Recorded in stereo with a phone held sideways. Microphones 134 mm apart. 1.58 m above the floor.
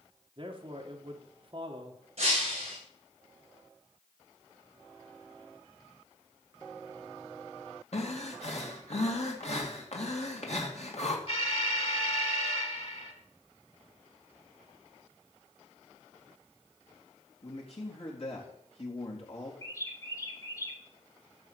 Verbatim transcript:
Therefore, it would follow When the king heard that, he warned all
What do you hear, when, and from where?
0.4 s a man speaking: 40° right (ahead or behind), 1.5 m
2.2 s breaking glass: 50° right (ahead or behind), 7.5 m
7.9 s breathing: 60° left (ahead or behind), 2 m
11.3 s an alarm: 50° left (ahead or behind), 1.5 m
17.4 s a man speaking: 50° left (ahead or behind), 3.5 m
19.6 s a bird: 25° left (ahead or behind), 2.5 m